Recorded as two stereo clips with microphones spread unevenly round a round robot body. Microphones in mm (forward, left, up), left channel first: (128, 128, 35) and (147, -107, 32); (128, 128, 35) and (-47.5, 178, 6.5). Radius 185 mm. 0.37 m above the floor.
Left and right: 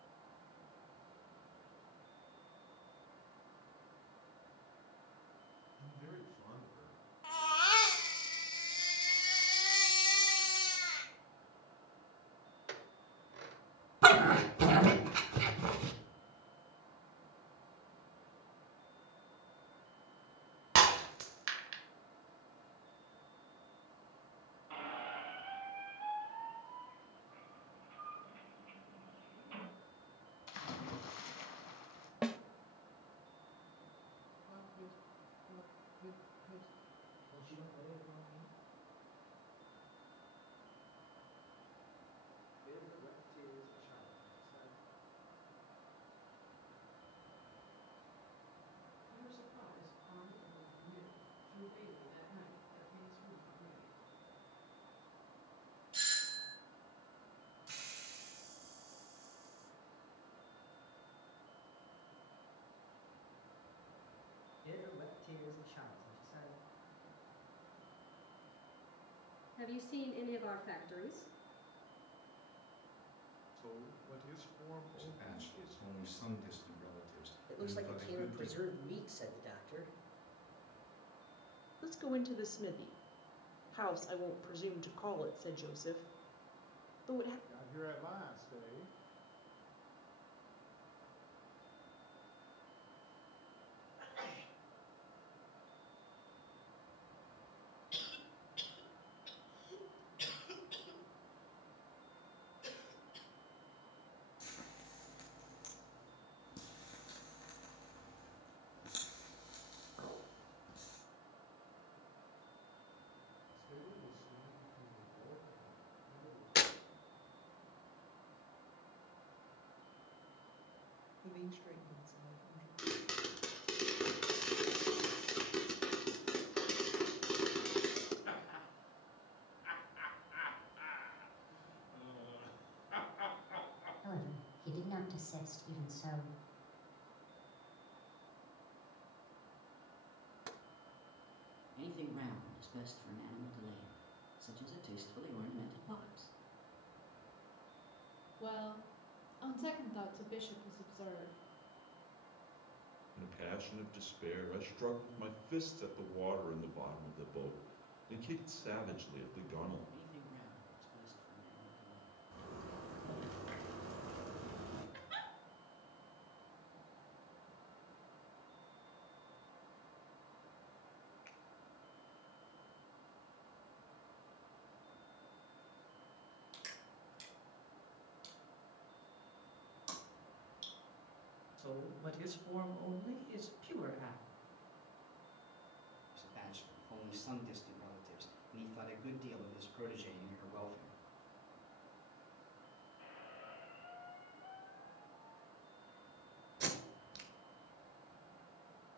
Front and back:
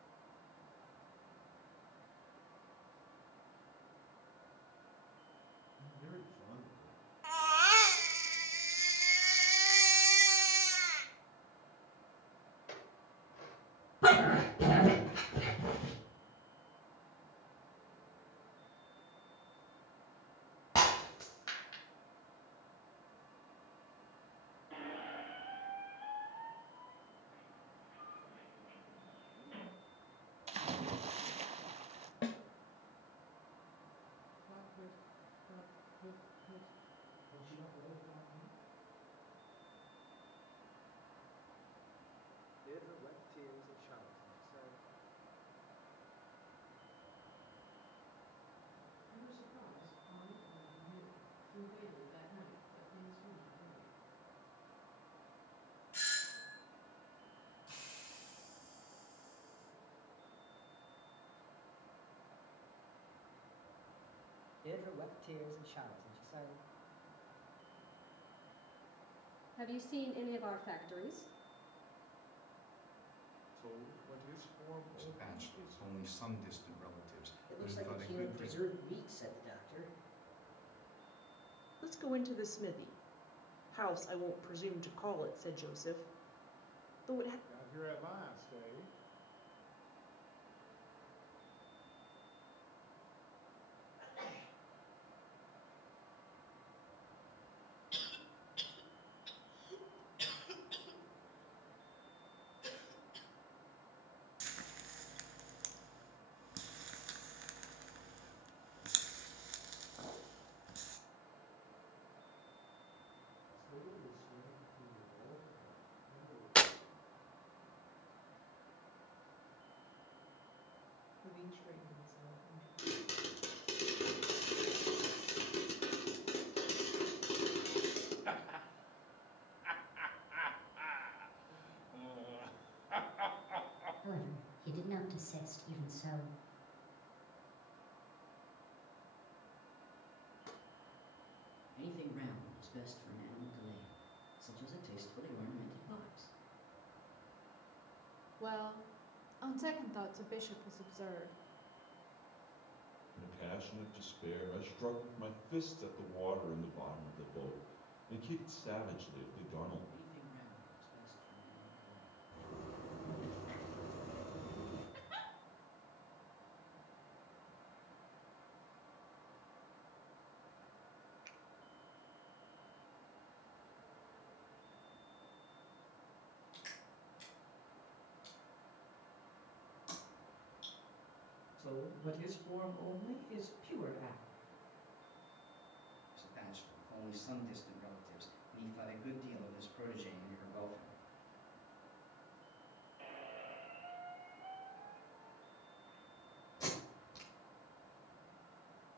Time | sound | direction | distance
5.8 | a man speaking | 95° right | 2.5 m
7.2 | a baby crying | 140° left | 0.8 m
12.7 | a clink | 70° right | 1.0 m
14.0 | a dog barking | 70° right | 1.1 m
20.8 | breaking glass | 95° right | 1.0 m
24.7 | a squeak | 105° right | 0.9 m
30.5 | a splash | 100° left | 0.5 m
32.2 | a snare drum | straight ahead | 0.8 m
34.5 | a woman speaking | 40° right | 3.5 m
37.3 | a man speaking | 70° right | 4 m
42.6 | a man speaking | 60° left | 3 m
49.1 | a woman speaking | 45° right | 4.5 m
55.9 | a doorbell | 100° right | 1.3 m
57.7 | a hiss | 85° right | 0.9 m
64.6 | a man speaking | 115° left | 2 m
69.6 | a woman speaking | 55° left | 3 m
73.6 | a man speaking | 170° right | 1.2 m
74.9 | a man speaking | 65° left | 3 m
77.5 | a man speaking | 50° right | 2.5 m
81.8 | a woman speaking | 50° left | 0.9 m
87.5 | a man speaking | 150° right | 0.9 m
94.0 | a sneeze | 65° right | 2.5 m
97.9 | a cough | 40° left | 3 m
104.4 | frying | 170° left | 0.8 m
110.0 | a clink | 110° right | 1.0 m
113.5 | a man speaking | 75° right | 5 m
116.5 | tearing paper | 75° left | 0.6 m
121.2 | a woman speaking | 110° right | 1.0 m
122.8 | a pop | 10° left | 1.4 m
128.2 | laughter | 85° left | 2 m
134.0 | a woman speaking | 20° left | 3 m
140.5 | tapping | 60° right | 0.9 m
141.8 | a man speaking | 20° right | 3 m
148.4 | a woman speaking | 135° left | 1.2 m
153.2 | a man speaking | 75° right | 1.5 m
159.9 | a man speaking | 25° right | 3.5 m
162.3 | a zipper | 70° right | 1.9 m
164.9 | a giggle | 120° right | 1.3 m
171.2 | a finger snap | 170° left | 0.7 m
176.5 | crushing | 70° right | 3 m
181.6 | a man speaking | 65° right | 2 m
186.1 | a man speaking | 25° right | 3.5 m
193.0 | a squeak | 120° left | 1.1 m
196.6 | tape being pulled | 95° right | 1.4 m